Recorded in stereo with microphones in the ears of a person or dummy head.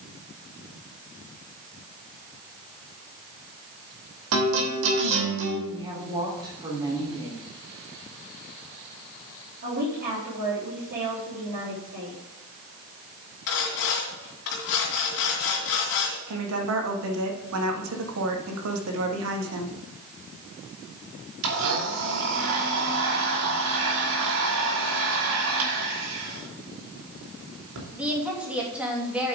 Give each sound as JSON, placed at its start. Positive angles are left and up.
{"t": 4.3, "sound": "a guitar", "side_deg": -75, "distance_m": 2.5}
{"t": 5.7, "sound": "a woman speaking", "side_deg": -20, "distance_m": 3.5}
{"t": 9.6, "sound": "a woman speaking", "side_deg": -45, "distance_m": 3.5}
{"t": 13.5, "sound": "sawing", "side_deg": 60, "distance_m": 2.5}
{"t": 16.3, "sound": "a woman speaking", "side_deg": -75, "distance_m": 2.0}
{"t": 21.4, "sound": "a blender", "side_deg": -85, "distance_m": 2.5}
{"t": 27.9, "sound": "a woman speaking", "side_deg": -5, "distance_m": 2.5}